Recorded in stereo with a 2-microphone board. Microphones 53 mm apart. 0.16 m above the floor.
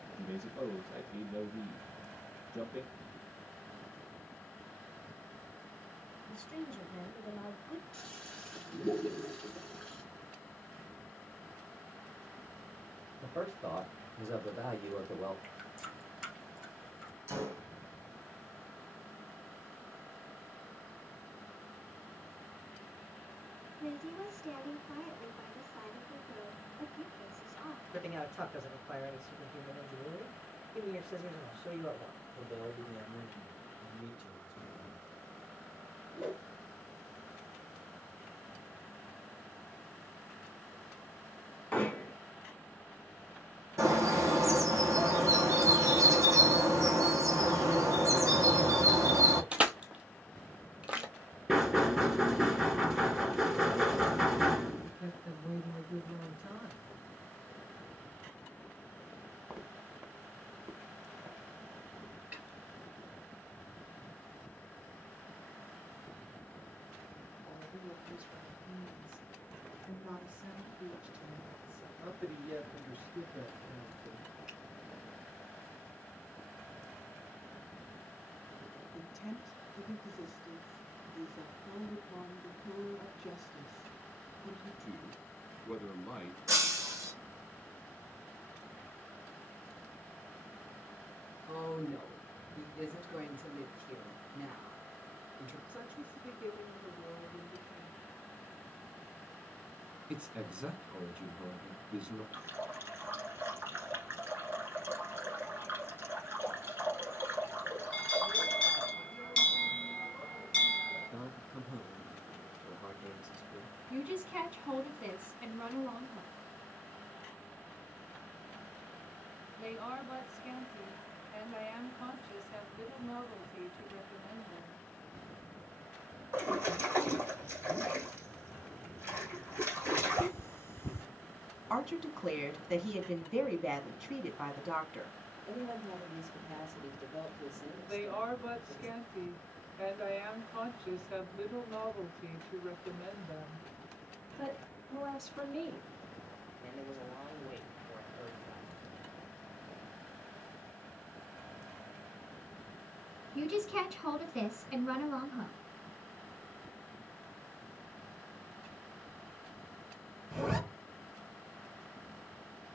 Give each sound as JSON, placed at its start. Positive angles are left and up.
{"t": 0.2, "sound": "a man speaking", "side_deg": -50, "distance_m": 1.8}
{"t": 6.3, "sound": "a woman speaking", "side_deg": 20, "distance_m": 1.0}
{"t": 7.9, "sound": "a toilet flushing", "side_deg": 10, "distance_m": 1.9}
{"t": 13.2, "sound": "a man speaking", "side_deg": -55, "distance_m": 2.5}
{"t": 15.4, "sound": "a running tap", "side_deg": -10, "distance_m": 1.8}
{"t": 17.3, "sound": "a gunshot", "side_deg": -55, "distance_m": 1.1}
{"t": 23.8, "sound": "a woman speaking", "side_deg": 0, "distance_m": 1.2}
{"t": 27.9, "sound": "a man speaking", "side_deg": -15, "distance_m": 1.9}
{"t": 32.3, "sound": "a man speaking", "side_deg": -20, "distance_m": 3.0}
{"t": 36.1, "sound": "a whoosh", "side_deg": -15, "distance_m": 2.5}
{"t": 41.7, "sound": "hammering", "side_deg": 25, "distance_m": 1.3}
{"t": 43.8, "sound": "a bird", "side_deg": -85, "distance_m": 1.6}
{"t": 49.5, "sound": "crushing", "side_deg": -25, "distance_m": 0.8}
{"t": 51.5, "sound": "knocking", "side_deg": -10, "distance_m": 1.2}
{"t": 54.8, "sound": "a woman speaking", "side_deg": -25, "distance_m": 1.6}
{"t": 59.5, "sound": "footsteps", "side_deg": -15, "distance_m": 1.4}
{"t": 62.3, "sound": "a snare drum", "side_deg": -30, "distance_m": 3.0}
{"t": 67.4, "sound": "a woman speaking", "side_deg": -30, "distance_m": 2.5}
{"t": 72.0, "sound": "a man speaking", "side_deg": -30, "distance_m": 1.9}
{"t": 74.5, "sound": "a finger snap", "side_deg": -10, "distance_m": 1.8}
{"t": 78.9, "sound": "a woman speaking", "side_deg": 0, "distance_m": 1.3}
{"t": 84.8, "sound": "a man speaking", "side_deg": 0, "distance_m": 1.2}
{"t": 86.5, "sound": "breaking glass", "side_deg": -80, "distance_m": 1.7}
{"t": 91.5, "sound": "a woman speaking", "side_deg": -30, "distance_m": 2.5}
{"t": 95.7, "sound": "a woman speaking", "side_deg": -25, "distance_m": 1.6}
{"t": 100.1, "sound": "a man speaking", "side_deg": -25, "distance_m": 1.2}
{"t": 102.3, "sound": "a running tap", "side_deg": -50, "distance_m": 1.3}
{"t": 107.9, "sound": "a bell", "side_deg": 15, "distance_m": 1.4}
{"t": 111.1, "sound": "a man speaking", "side_deg": -20, "distance_m": 1.2}
{"t": 113.9, "sound": "a woman speaking", "side_deg": -25, "distance_m": 1.4}
{"t": 119.6, "sound": "a woman speaking", "side_deg": -5, "distance_m": 1.1}
{"t": 126.3, "sound": "a splash", "side_deg": -50, "distance_m": 3.0}
{"t": 130.2, "sound": "cutlery clinking", "side_deg": 50, "distance_m": 1.2}
{"t": 131.7, "sound": "a woman speaking", "side_deg": -10, "distance_m": 1.0}
{"t": 135.5, "sound": "a woman speaking", "side_deg": -30, "distance_m": 3.0}
{"t": 137.9, "sound": "a woman speaking", "side_deg": -15, "distance_m": 1.7}
{"t": 144.4, "sound": "a woman speaking", "side_deg": -5, "distance_m": 1.4}
{"t": 146.6, "sound": "a man speaking", "side_deg": -25, "distance_m": 3.0}
{"t": 153.3, "sound": "a woman speaking", "side_deg": -5, "distance_m": 1.9}
{"t": 160.3, "sound": "a zipper", "side_deg": -5, "distance_m": 3.0}